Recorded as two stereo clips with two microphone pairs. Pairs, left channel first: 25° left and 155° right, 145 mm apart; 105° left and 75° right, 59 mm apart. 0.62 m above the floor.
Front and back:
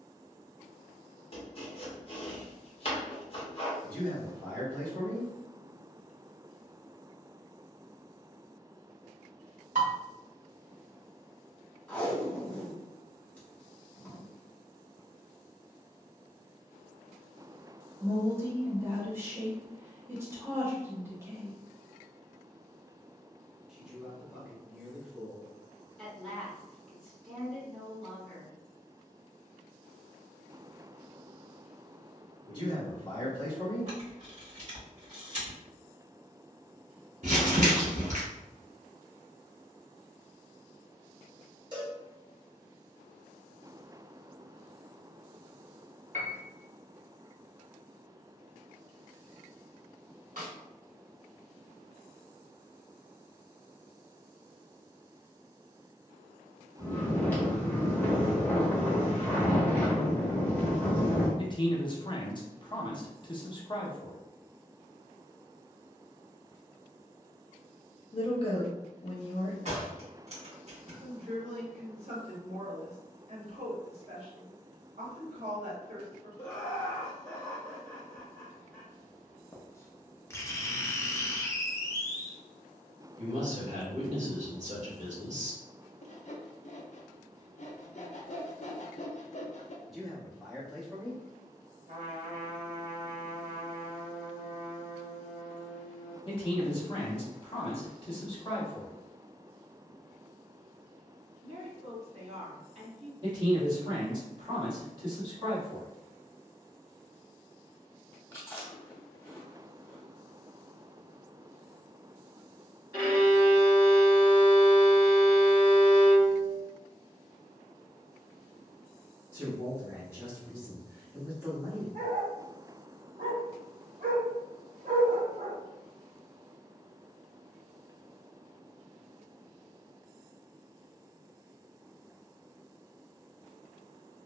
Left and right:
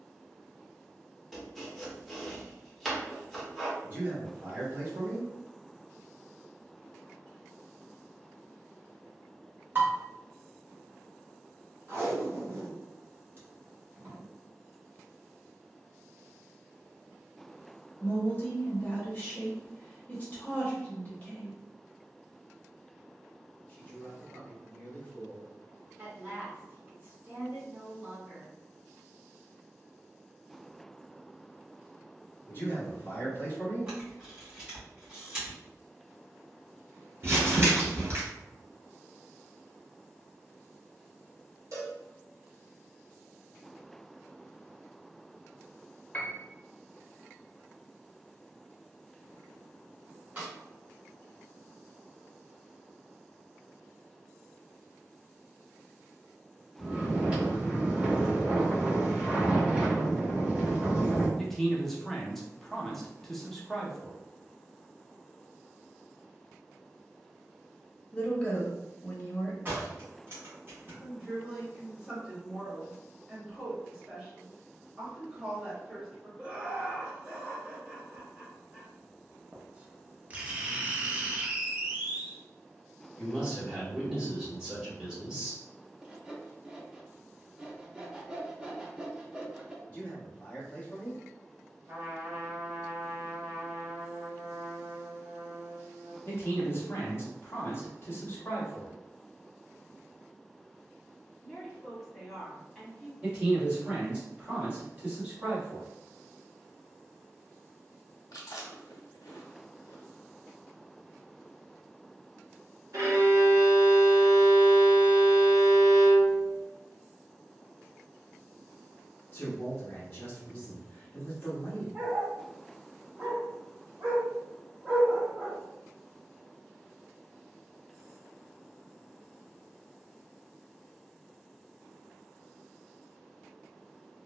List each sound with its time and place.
1.3 s chopping: 15° left, 0.8 m
3.8 s a man speaking: 50° right, 1.1 m
9.8 s dishes clattering: 125° right, 1.4 m
11.9 s tape being pulled: 50° right, 1.0 m
18.0 s a woman speaking: 145° left, 1.0 m
23.7 s a man speaking: 125° left, 0.9 m
26.0 s a woman speaking: 60° right, 1.2 m
32.5 s a man speaking: 75° left, 1.2 m
33.9 s a camera shutter: 145° right, 1.8 m
37.2 s crumpling: 120° right, 1.7 m
41.7 s a cowbell: 100° right, 1.5 m
46.1 s a piano: straight behind, 0.7 m
50.4 s a snare drum: 135° right, 1.3 m
56.8 s snoring: 40° right, 1.1 m
61.4 s a man speaking: 20° left, 0.6 m
68.1 s a woman speaking: 45° left, 0.9 m
69.7 s a door slam: 120° right, 1.3 m
71.0 s a woman speaking: 140° right, 1.6 m
76.4 s laughter: 35° right, 0.7 m
78.2 s writing: 30° right, 0.5 m
83.2 s a man speaking: 145° right, 1.4 m
86.0 s sawing: straight ahead, 0.5 m
89.8 s a man speaking: 120° left, 0.6 m
91.9 s a trumpet: 125° right, 1.3 m
96.3 s a man speaking: 70° left, 0.9 m
101.4 s a woman speaking: 155° right, 1.6 m
103.2 s a man speaking: 115° right, 1.4 m
108.3 s chewing: 100° left, 0.8 m
112.9 s a violin: 95° right, 1.7 m
119.3 s a man speaking: 145° left, 0.7 m
122.0 s a dog barking: 140° right, 0.8 m